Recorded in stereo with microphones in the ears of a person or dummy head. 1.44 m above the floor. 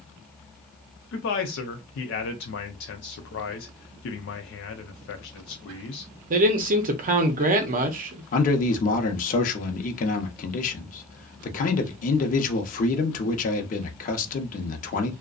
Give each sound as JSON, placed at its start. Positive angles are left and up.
{"t": 1.1, "sound": "a man speaking", "side_deg": 55, "distance_m": 0.6}
{"t": 6.3, "sound": "a man speaking", "side_deg": -40, "distance_m": 0.5}
{"t": 8.3, "sound": "a man speaking", "side_deg": 50, "distance_m": 0.7}